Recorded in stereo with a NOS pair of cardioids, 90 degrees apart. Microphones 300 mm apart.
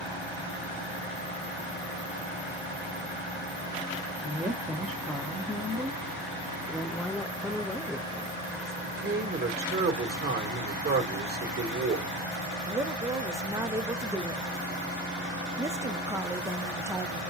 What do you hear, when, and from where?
4.2 s a woman speaking: 5° right, 1.3 m
6.7 s a woman speaking: straight ahead, 0.6 m
8.8 s a man speaking: 35° right, 2 m
12.7 s a woman speaking: 10° right, 0.8 m